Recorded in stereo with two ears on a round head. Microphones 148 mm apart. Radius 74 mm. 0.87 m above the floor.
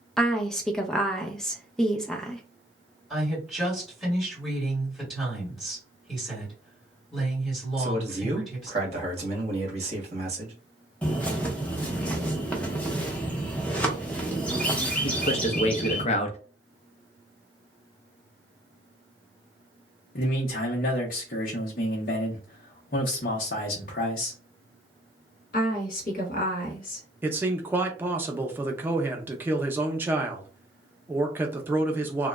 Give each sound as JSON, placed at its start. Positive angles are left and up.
{"t": 0.2, "sound": "a woman speaking", "side_deg": 5, "distance_m": 0.5}
{"t": 3.1, "sound": "a woman speaking", "side_deg": 0, "distance_m": 2.0}
{"t": 7.8, "sound": "a man speaking", "side_deg": -40, "distance_m": 1.4}
{"t": 11.0, "sound": "a bird", "side_deg": 10, "distance_m": 0.7}
{"t": 15.0, "sound": "a man speaking", "side_deg": 40, "distance_m": 0.6}
{"t": 20.1, "sound": "a man speaking", "side_deg": 60, "distance_m": 0.7}
{"t": 25.5, "sound": "a woman speaking", "side_deg": 55, "distance_m": 1.3}
{"t": 27.2, "sound": "a man speaking", "side_deg": -15, "distance_m": 0.6}